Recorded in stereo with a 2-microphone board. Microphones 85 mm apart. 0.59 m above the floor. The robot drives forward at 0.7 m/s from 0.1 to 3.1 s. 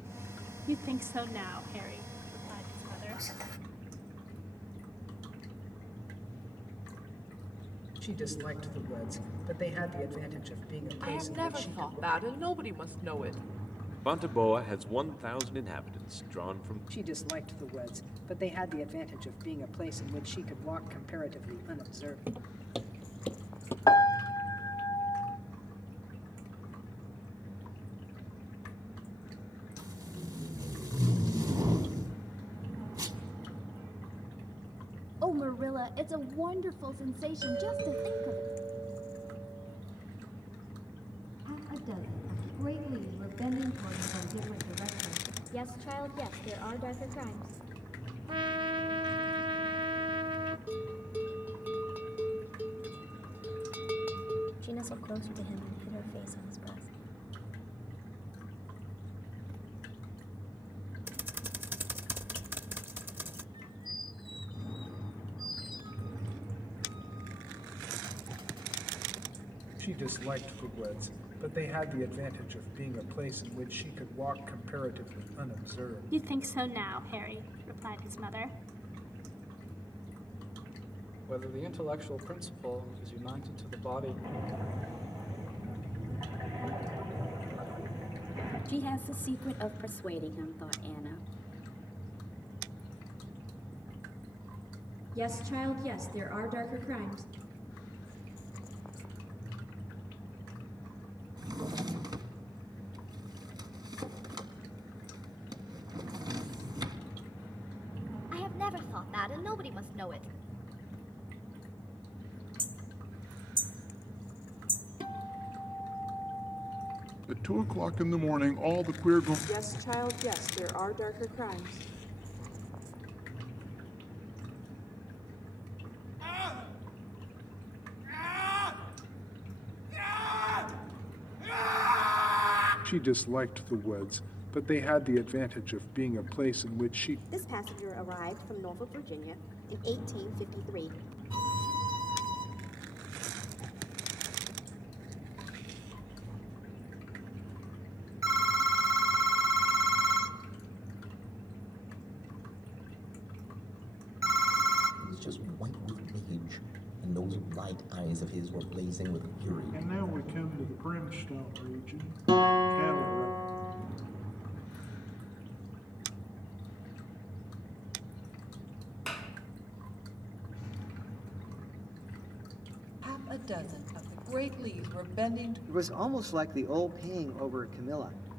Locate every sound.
0.7 s a woman speaking: 35° right (ahead or behind), 1.0 m; by 3.2 s 15° right (ahead or behind), 2.5 m
3.1 s whispering: 45° right (ahead or behind), 2.5 m
8.0 s a man speaking: centre (ahead or behind), 7 m
11.0 s a woman speaking: 20° right (ahead or behind), 1.4 m
14.1 s a man speaking: 5° right (ahead or behind), 0.7 m
16.9 s a man speaking: 10° left (ahead or behind), 1.5 m
22.3 s footsteps: 25° right (ahead or behind), 0.9 m; by 23.8 s 30° left (ahead or behind), 1.2 m
23.9 s a piano: 45° left (ahead or behind), 0.5 m
29.8 s tape being pulled: 55° right (ahead or behind), 2.5 m
35.2 s a woman speaking: 50° right (ahead or behind), 0.9 m
37.4 s a doorbell: 75° right (ahead or behind), 7.5 m
41.5 s a woman speaking: 55° right (ahead or behind), 4.5 m
45.5 s a woman speaking: 15° left (ahead or behind), 1.7 m
48.3 s a trumpet: 70° right (ahead or behind), 0.6 m
50.7 s a bell: 25° right (ahead or behind), 1.0 m
54.6 s a woman speaking: 25° left (ahead or behind), 2 m
61.1 s typing on a keyboard: 25° right (ahead or behind), 1.0 m
63.5 s a squeak: 75° right (ahead or behind), 3.5 m
69.8 s a man speaking: 25° right (ahead or behind), 3 m
76.1 s a woman speaking: 30° right (ahead or behind), 1.1 m
81.3 s a man speaking: 10° right (ahead or behind), 2.5 m
84.2 s breathing: 50° right (ahead or behind), 9.5 m
88.7 s a woman speaking: 20° left (ahead or behind), 1.3 m
95.2 s a woman speaking: 40° right (ahead or behind), 8 m
101.4 s a drawer: 55° right (ahead or behind), 1.7 m
108.3 s a woman speaking: 15° right (ahead or behind), 2 m
112.6 s hammering: 70° right (ahead or behind), 3.5 m
115.0 s a guitar: 80° right, 4 m
117.3 s a man speaking: 10° right (ahead or behind), 0.6 m
119.5 s a woman speaking: 40° left (ahead or behind), 1.7 m
126.2 s a scream: 45° right (ahead or behind), 5.5 m
132.8 s a man speaking: 15° left (ahead or behind), 0.6 m
137.3 s a woman speaking: 45° left (ahead or behind), 1.5 m
141.3 s a violin: 80° right, 7 m
148.2 s a phone ringing: 40° right (ahead or behind), 2.5 m
155.0 s a man speaking: 65° right (ahead or behind), 3 m
159.7 s a man speaking: 10° right (ahead or behind), 5 m
162.3 s a guitar: 65° right (ahead or behind), 4 m
169.1 s a clap: 5° left (ahead or behind), 5 m
173.0 s a woman speaking: 65° right (ahead or behind), 2.5 m
175.7 s a man speaking: 45° right (ahead or behind), 0.9 m